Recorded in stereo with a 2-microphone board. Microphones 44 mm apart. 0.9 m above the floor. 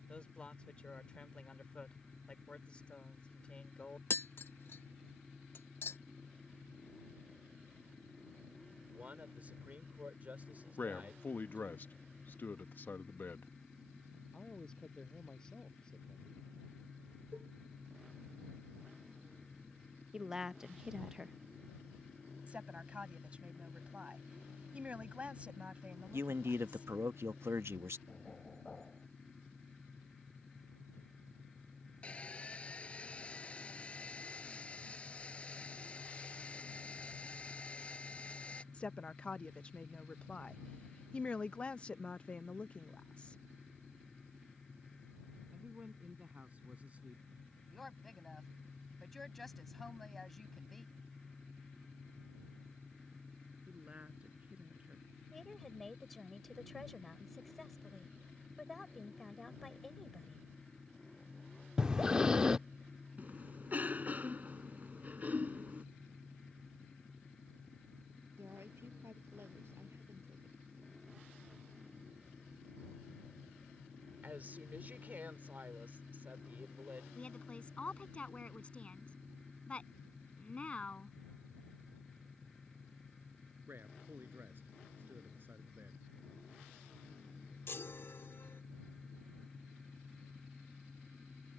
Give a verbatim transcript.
Those blocks which you are trampling underfoot, like worthless stones, contain gold. One of the Supreme Court justices Ram, died. fully dressed, stood at the side of the bed. I always cut their hair myself, said Henry. He laughed and hit at her. Except that Arkadievich made no reply. He merely glanced at Matvey and the You indeed of the parochial clergy were... Stepan Arkadievich made no reply. He merely glanced at Matvey in the looking-glass. Everyone in the house was asleep. You're big enough, but you're just as homely as you can be. He laughed and hit at her. Peter had made the journey to the treasure mountain successfully, without being found out by anybody. There are a few private letters on heaven's open. As soon as you can, Silas, said the invalid. We had the place all picked out where it would stand. But now... Ram, fully dressed, stood at the side of the bed.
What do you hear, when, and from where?
0.1 s a man speaking: 25° left (ahead or behind)
4.1 s tapping: 55° left (ahead or behind)
8.9 s a man speaking: 35° right (ahead or behind)
10.8 s a man speaking: 45° left (ahead or behind)
14.3 s a man speaking: 15° left (ahead or behind)
17.3 s a cowbell: 40° right (ahead or behind)
20.1 s a woman speaking: 10° right (ahead or behind)
22.5 s a woman speaking: 25° right (ahead or behind)
26.1 s a man speaking: 70° right (ahead or behind)
28.1 s knocking: 15° left (ahead or behind)
32.0 s sawing: 30° left (ahead or behind)
38.7 s a woman speaking: 25° left (ahead or behind)
45.5 s a man speaking: 30° right (ahead or behind)
47.7 s a woman speaking: 5° left (ahead or behind)
53.7 s a woman speaking: 30° right (ahead or behind)
55.3 s a woman speaking: 5° left (ahead or behind)
61.8 s breathing: 20° right (ahead or behind)
63.2 s a cough: 40° right (ahead or behind)
68.4 s a woman speaking: 65° right (ahead or behind)
74.2 s a woman speaking: 40° right (ahead or behind)
77.2 s a woman speaking: 25° left (ahead or behind)
83.7 s a man speaking: 50° right (ahead or behind)
87.7 s a chime: 65° left (ahead or behind)